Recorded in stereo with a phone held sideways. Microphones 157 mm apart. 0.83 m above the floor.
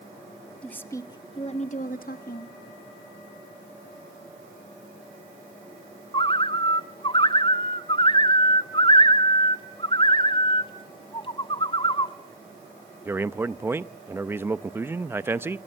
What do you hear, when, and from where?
0.6 s a woman speaking: 5° left (ahead or behind), 1.7 m; by 2.6 s 70° left (ahead or behind), 2 m
6.1 s a bird: 30° left (ahead or behind), 0.8 m
13.1 s a man speaking: 15° right (ahead or behind), 0.6 m